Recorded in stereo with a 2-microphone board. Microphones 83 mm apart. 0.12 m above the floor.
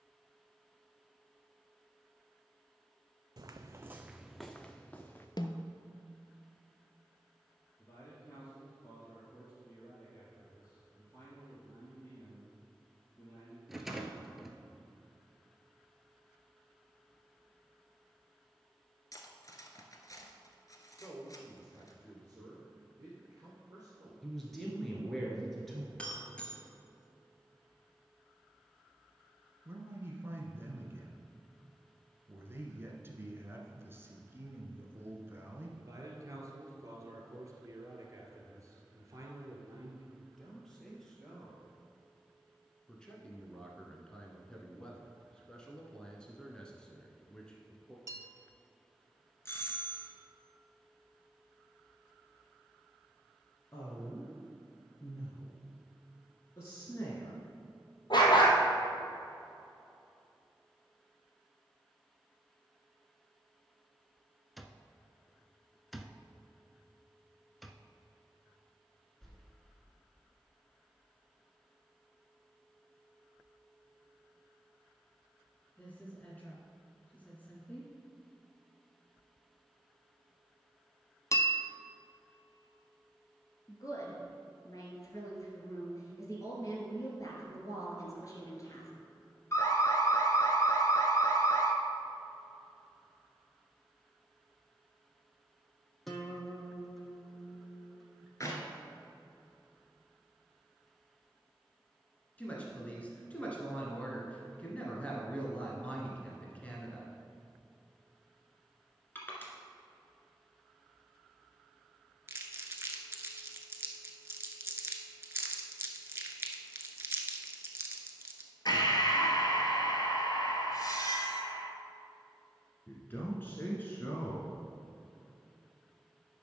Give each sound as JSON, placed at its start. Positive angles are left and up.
{"t": 3.4, "sound": "footsteps", "side_deg": -50, "distance_m": 0.6}
{"t": 5.4, "sound": "a snare drum", "side_deg": 60, "distance_m": 0.6}
{"t": 7.8, "sound": "a man speaking", "side_deg": 25, "distance_m": 3.0}
{"t": 13.7, "sound": "a rattle", "side_deg": -5, "distance_m": 0.8}
{"t": 19.1, "sound": "cutlery clinking", "side_deg": 45, "distance_m": 0.9}
{"t": 20.9, "sound": "a man speaking", "side_deg": -35, "distance_m": 2.0}
{"t": 24.2, "sound": "a man speaking", "side_deg": 5, "distance_m": 1.5}
{"t": 25.9, "sound": "breaking glass", "side_deg": 15, "distance_m": 1.3}
{"t": 29.6, "sound": "a man speaking", "side_deg": -25, "distance_m": 1.1}
{"t": 35.8, "sound": "a man speaking", "side_deg": -40, "distance_m": 1.8}
{"t": 40.1, "sound": "a man speaking", "side_deg": 5, "distance_m": 2.5}
{"t": 42.9, "sound": "a man speaking", "side_deg": 10, "distance_m": 1.2}
{"t": 48.1, "sound": "a bell", "side_deg": -40, "distance_m": 0.6}
{"t": 49.5, "sound": "a doorbell", "side_deg": 30, "distance_m": 1.7}
{"t": 53.7, "sound": "a woman speaking", "side_deg": 35, "distance_m": 1.7}
{"t": 58.1, "sound": "a dog barking", "side_deg": 60, "distance_m": 1.7}
{"t": 64.6, "sound": "an alarm clock", "side_deg": 0, "distance_m": 0.5}
{"t": 69.2, "sound": "a whoosh", "side_deg": 5, "distance_m": 1.6}
{"t": 75.8, "sound": "a woman speaking", "side_deg": 20, "distance_m": 1.7}
{"t": 81.3, "sound": "a bell", "side_deg": 40, "distance_m": 0.6}
{"t": 83.7, "sound": "a woman speaking", "side_deg": 40, "distance_m": 2.0}
{"t": 89.5, "sound": "an alarm", "side_deg": 40, "distance_m": 1.1}
{"t": 96.1, "sound": "a guitar", "side_deg": 5, "distance_m": 1.2}
{"t": 98.4, "sound": "a clap", "side_deg": 40, "distance_m": 1.3}
{"t": 102.4, "sound": "a woman speaking", "side_deg": 15, "distance_m": 1.8}
{"t": 109.2, "sound": "crushing", "side_deg": 25, "distance_m": 1.6}
{"t": 112.3, "sound": "crumpling", "side_deg": -30, "distance_m": 0.9}
{"t": 118.7, "sound": "breathing", "side_deg": 55, "distance_m": 1.0}
{"t": 120.7, "sound": "a squeak", "side_deg": 45, "distance_m": 1.0}
{"t": 122.9, "sound": "a man speaking", "side_deg": 25, "distance_m": 1.2}